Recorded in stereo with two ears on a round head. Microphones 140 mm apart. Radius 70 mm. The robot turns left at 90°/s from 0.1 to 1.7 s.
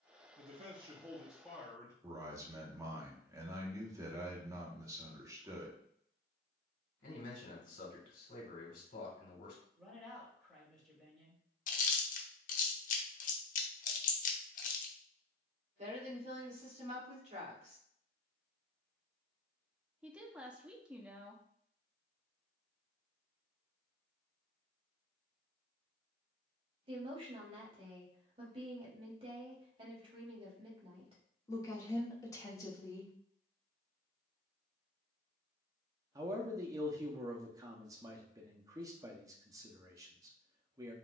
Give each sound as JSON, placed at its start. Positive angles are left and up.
{"t": 0.4, "sound": "a man speaking", "azimuth_deg": -90, "distance_m": 0.7}
{"t": 2.0, "sound": "a man speaking", "side_deg": -20, "distance_m": 0.8}
{"t": 7.0, "sound": "a man speaking", "side_deg": 55, "distance_m": 1.5}
{"t": 9.8, "sound": "a man speaking", "side_deg": 0, "distance_m": 1.3}
{"t": 11.7, "sound": "chewing", "side_deg": 55, "distance_m": 0.6}
{"t": 15.8, "sound": "a woman speaking", "side_deg": -45, "distance_m": 1.7}
{"t": 20.0, "sound": "a woman speaking", "side_deg": -5, "distance_m": 0.5}
{"t": 26.9, "sound": "a woman speaking", "side_deg": -35, "distance_m": 1.3}
{"t": 31.5, "sound": "a woman speaking", "side_deg": 20, "distance_m": 0.9}
{"t": 36.1, "sound": "a man speaking", "side_deg": -20, "distance_m": 0.6}